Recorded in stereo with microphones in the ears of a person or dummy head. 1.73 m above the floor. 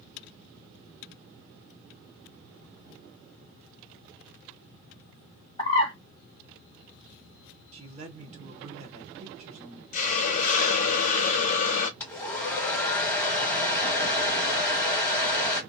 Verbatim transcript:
She led me to a room that had pictures on it.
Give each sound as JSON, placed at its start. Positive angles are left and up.
{"t": 5.6, "sound": "a bird", "side_deg": 30, "distance_m": 1.5}
{"t": 7.7, "sound": "a woman speaking", "side_deg": -40, "distance_m": 1.5}
{"t": 9.9, "sound": "a hiss", "side_deg": 40, "distance_m": 0.7}
{"t": 12.0, "sound": "a hair dryer", "side_deg": 10, "distance_m": 1.5}